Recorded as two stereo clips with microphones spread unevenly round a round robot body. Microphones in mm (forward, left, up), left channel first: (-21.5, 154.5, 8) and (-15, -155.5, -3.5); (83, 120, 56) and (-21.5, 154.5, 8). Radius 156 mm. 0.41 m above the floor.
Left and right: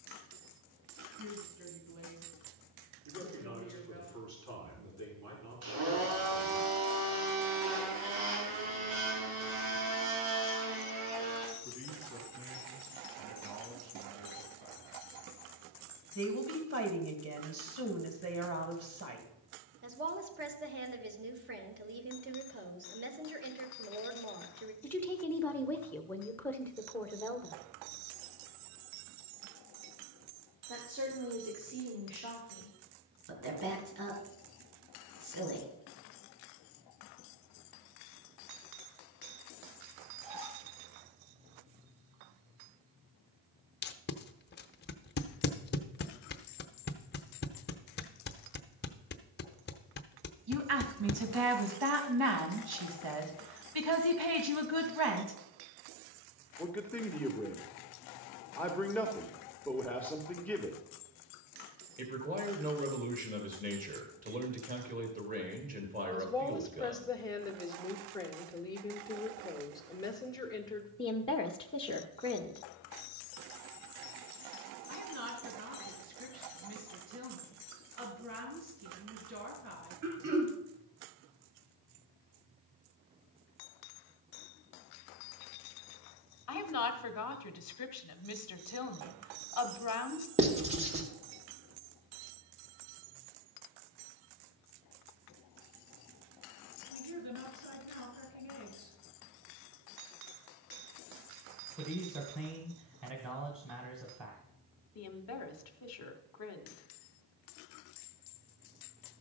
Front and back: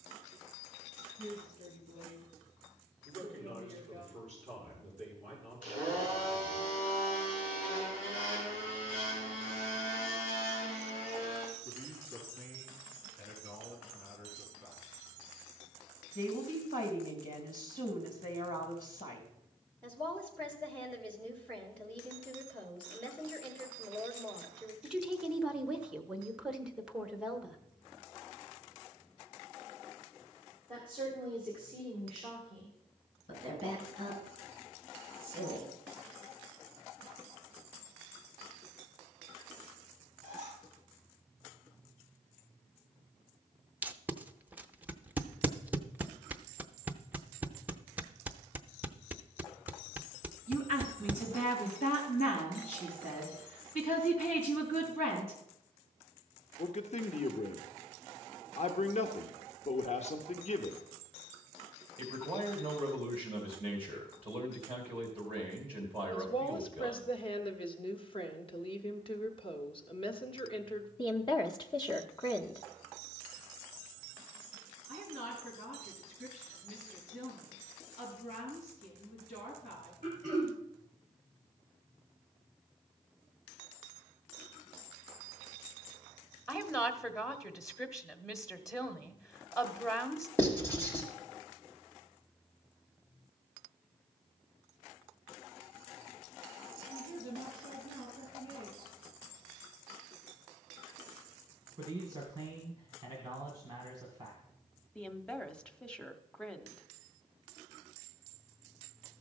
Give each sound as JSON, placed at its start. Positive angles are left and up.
{"t": 1.2, "sound": "a woman speaking", "azimuth_deg": -50, "distance_m": 6.0}
{"t": 3.0, "sound": "a man speaking", "azimuth_deg": -115, "distance_m": 5.5}
{"t": 5.6, "sound": "a blender", "azimuth_deg": -70, "distance_m": 4.5}
{"t": 11.6, "sound": "a man speaking", "azimuth_deg": -95, "distance_m": 4.5}
{"t": 16.1, "sound": "a woman speaking", "azimuth_deg": -45, "distance_m": 2.5}
{"t": 19.8, "sound": "a woman speaking", "azimuth_deg": -125, "distance_m": 1.6}
{"t": 24.8, "sound": "a woman speaking", "azimuth_deg": 175, "distance_m": 1.0}
{"t": 30.7, "sound": "a woman speaking", "azimuth_deg": -130, "distance_m": 2.0}
{"t": 33.3, "sound": "a woman speaking", "azimuth_deg": -60, "distance_m": 5.0}
{"t": 40.2, "sound": "a squeak", "azimuth_deg": -85, "distance_m": 6.5}
{"t": 43.8, "sound": "tape being pulled", "azimuth_deg": 135, "distance_m": 0.6}
{"t": 50.5, "sound": "a woman speaking", "azimuth_deg": -80, "distance_m": 2.5}
{"t": 56.6, "sound": "a man speaking", "azimuth_deg": 5, "distance_m": 0.9}
{"t": 62.0, "sound": "a man speaking", "azimuth_deg": -145, "distance_m": 2.0}
{"t": 66.1, "sound": "a woman speaking", "azimuth_deg": 20, "distance_m": 1.2}
{"t": 71.0, "sound": "a woman speaking", "azimuth_deg": 35, "distance_m": 1.0}
{"t": 74.9, "sound": "a woman speaking", "azimuth_deg": -105, "distance_m": 5.0}
{"t": 80.0, "sound": "throat clearing", "azimuth_deg": -130, "distance_m": 3.0}
{"t": 86.5, "sound": "a woman speaking", "azimuth_deg": 65, "distance_m": 1.2}
{"t": 90.4, "sound": "writing", "azimuth_deg": -115, "distance_m": 1.3}
{"t": 96.9, "sound": "a woman speaking", "azimuth_deg": -50, "distance_m": 5.5}
{"t": 101.8, "sound": "a man speaking", "azimuth_deg": -175, "distance_m": 1.6}
{"t": 105.0, "sound": "a woman speaking", "azimuth_deg": 90, "distance_m": 1.1}